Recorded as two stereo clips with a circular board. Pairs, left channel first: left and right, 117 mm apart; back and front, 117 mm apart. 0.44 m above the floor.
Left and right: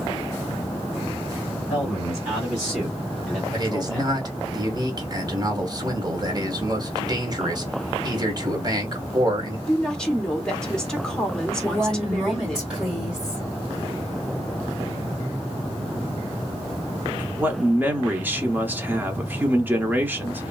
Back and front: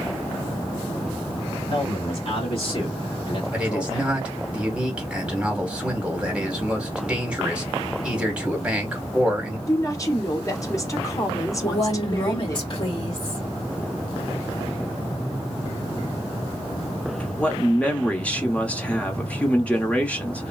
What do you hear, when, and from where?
1.7 s a man speaking: 160° right, 2.5 m; by 4.2 s 145° left, 1.6 m
3.5 s a man speaking: 75° right, 1.0 m
9.7 s a woman speaking: 170° left, 1.1 m
11.6 s a woman speaking: 165° right, 1.7 m
17.2 s a man speaking: 130° right, 0.7 m